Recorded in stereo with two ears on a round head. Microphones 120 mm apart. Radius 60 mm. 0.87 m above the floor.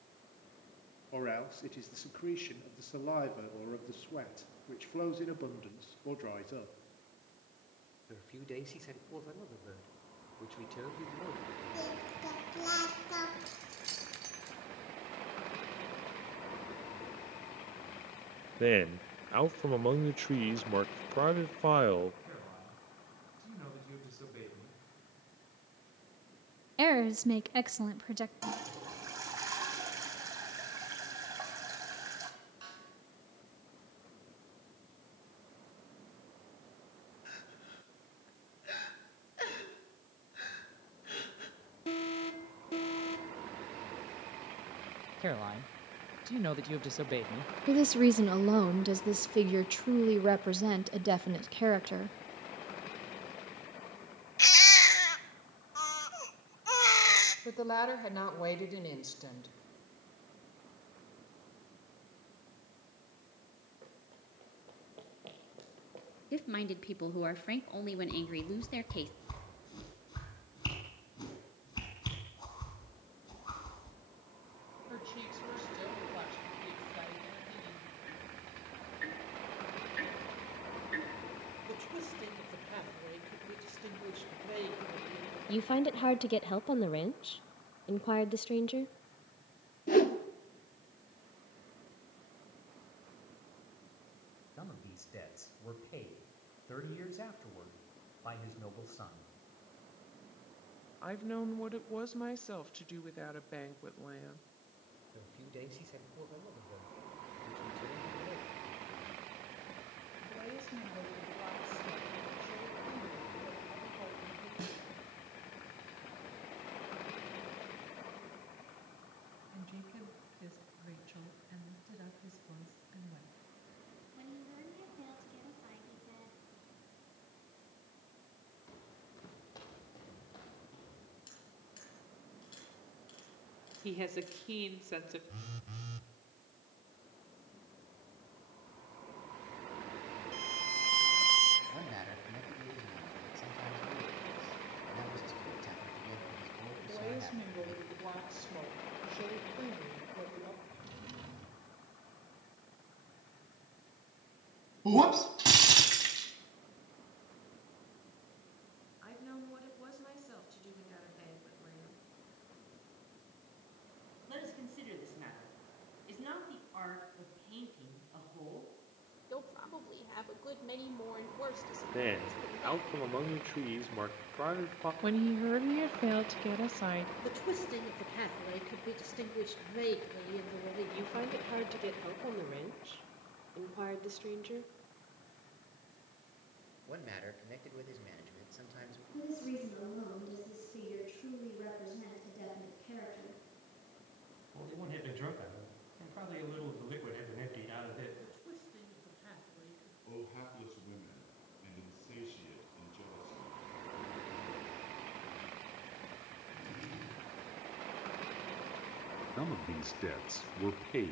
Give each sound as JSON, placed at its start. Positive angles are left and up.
{"t": 1.1, "sound": "a man speaking", "side_deg": 65, "distance_m": 2.5}
{"t": 8.1, "sound": "a man speaking", "side_deg": 5, "distance_m": 2.5}
{"t": 11.7, "sound": "singing", "side_deg": 25, "distance_m": 4.0}
{"t": 13.4, "sound": "keys jangling", "side_deg": -85, "distance_m": 5.0}
{"t": 18.6, "sound": "a man speaking", "side_deg": -50, "distance_m": 0.5}
{"t": 22.2, "sound": "a man speaking", "side_deg": -25, "distance_m": 10.0}
{"t": 26.8, "sound": "a woman speaking", "side_deg": -30, "distance_m": 0.9}
{"t": 28.4, "sound": "a toilet flushing", "side_deg": -25, "distance_m": 3.5}
{"t": 32.6, "sound": "a snare drum", "side_deg": -35, "distance_m": 8.0}
{"t": 37.2, "sound": "crying", "side_deg": 65, "distance_m": 2.5}
{"t": 41.9, "sound": "an alarm", "side_deg": 45, "distance_m": 2.0}
{"t": 45.2, "sound": "a man speaking", "side_deg": -35, "distance_m": 0.6}
{"t": 47.7, "sound": "a woman speaking", "side_deg": -40, "distance_m": 0.7}
{"t": 54.4, "sound": "a baby crying", "side_deg": 25, "distance_m": 1.0}
{"t": 57.5, "sound": "a woman speaking", "side_deg": 30, "distance_m": 3.0}
{"t": 63.8, "sound": "running footsteps", "side_deg": -45, "distance_m": 4.0}
{"t": 66.3, "sound": "a woman speaking", "side_deg": 75, "distance_m": 1.4}
{"t": 68.1, "sound": "a whoosh", "side_deg": 30, "distance_m": 6.5}
{"t": 74.9, "sound": "a woman speaking", "side_deg": -35, "distance_m": 6.5}
{"t": 78.1, "sound": "ticking", "side_deg": -85, "distance_m": 6.5}
{"t": 81.7, "sound": "a man speaking", "side_deg": -55, "distance_m": 4.0}
{"t": 85.5, "sound": "a woman speaking", "side_deg": 40, "distance_m": 0.7}
{"t": 89.9, "sound": "a whoosh", "side_deg": 60, "distance_m": 1.8}
{"t": 94.6, "sound": "a man speaking", "side_deg": 20, "distance_m": 4.0}
{"t": 101.0, "sound": "a woman speaking", "side_deg": 5, "distance_m": 1.3}
{"t": 105.1, "sound": "a man speaking", "side_deg": -40, "distance_m": 3.0}
{"t": 110.2, "sound": "a woman speaking", "side_deg": -20, "distance_m": 4.0}
{"t": 114.6, "sound": "a snare drum", "side_deg": -70, "distance_m": 6.0}
{"t": 119.5, "sound": "a woman speaking", "side_deg": -70, "distance_m": 7.5}
{"t": 124.2, "sound": "a woman speaking", "side_deg": -40, "distance_m": 7.0}
{"t": 128.7, "sound": "footsteps", "side_deg": 20, "distance_m": 8.0}
{"t": 131.3, "sound": "cutlery clinking", "side_deg": 40, "distance_m": 9.0}
{"t": 133.8, "sound": "a woman speaking", "side_deg": -45, "distance_m": 2.5}
{"t": 135.3, "sound": "a phone buzzing", "side_deg": -50, "distance_m": 1.0}
{"t": 140.3, "sound": "a violin", "side_deg": -60, "distance_m": 3.5}
{"t": 141.7, "sound": "a man speaking", "side_deg": -30, "distance_m": 6.0}
{"t": 146.8, "sound": "a woman speaking", "side_deg": -35, "distance_m": 4.0}
{"t": 150.7, "sound": "a drawer", "side_deg": -35, "distance_m": 2.0}
{"t": 154.8, "sound": "breaking glass", "side_deg": -30, "distance_m": 3.5}
{"t": 159.0, "sound": "a woman speaking", "side_deg": 5, "distance_m": 8.5}
{"t": 164.3, "sound": "a man speaking", "side_deg": -50, "distance_m": 9.0}
{"t": 169.3, "sound": "a woman speaking", "side_deg": 30, "distance_m": 2.5}
{"t": 171.9, "sound": "a man speaking", "side_deg": -10, "distance_m": 2.0}
{"t": 175.0, "sound": "a woman speaking", "side_deg": -45, "distance_m": 1.1}
{"t": 177.2, "sound": "a man speaking", "side_deg": 75, "distance_m": 3.0}
{"t": 180.9, "sound": "a woman speaking", "side_deg": -50, "distance_m": 3.0}
{"t": 186.9, "sound": "a man speaking", "side_deg": -75, "distance_m": 3.5}
{"t": 189.1, "sound": "a woman speaking", "side_deg": 65, "distance_m": 8.5}
{"t": 194.5, "sound": "a man speaking", "side_deg": -45, "distance_m": 8.5}
{"t": 198.2, "sound": "a man speaking", "side_deg": -5, "distance_m": 10.0}
{"t": 200.1, "sound": "a man speaking", "side_deg": 55, "distance_m": 9.5}
{"t": 206.5, "sound": "a drawer", "side_deg": -60, "distance_m": 5.0}
{"t": 209.4, "sound": "a man speaking", "side_deg": 10, "distance_m": 1.5}